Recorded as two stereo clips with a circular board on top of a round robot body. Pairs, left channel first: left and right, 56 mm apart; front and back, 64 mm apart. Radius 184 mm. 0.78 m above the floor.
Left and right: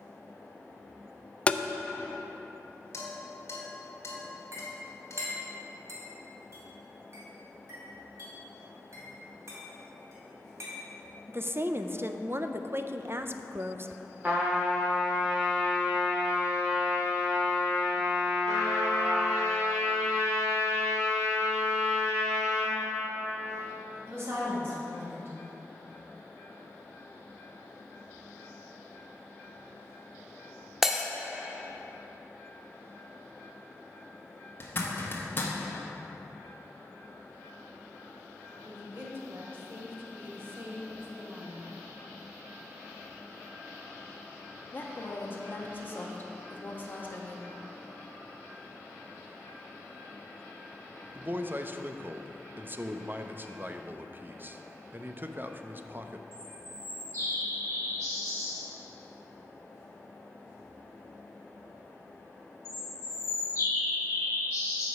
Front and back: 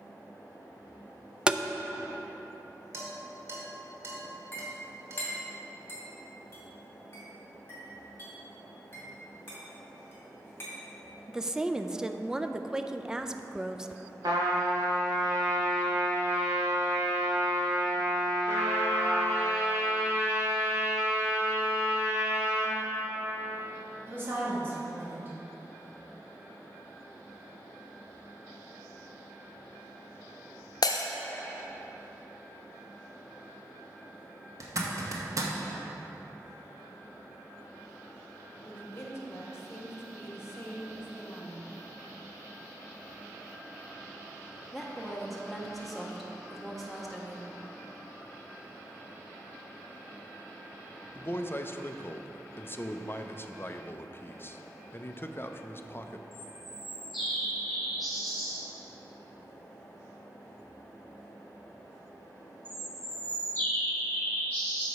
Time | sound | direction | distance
1.5 | tapping | 125° left | 0.6 m
2.9 | dishes clattering | 130° left | 1.3 m
4.5 | a clink | 60° right | 2.5 m
11.3 | a woman speaking | 105° right | 0.5 m
14.2 | a trumpet | 155° right | 0.8 m
18.5 | a trumpet | 115° left | 1.0 m
24.1 | a woman speaking | 130° right | 2.5 m
30.8 | breaking glass | 5° right | 0.7 m
34.6 | a zipper | 145° left | 1.0 m
38.6 | a woman speaking | 50° right | 1.6 m
44.7 | a woman speaking | 85° left | 1.0 m
51.1 | a man speaking | 45° right | 0.6 m
56.3 | a bird | 95° right | 2.5 m
62.6 | a bird | 70° left | 0.9 m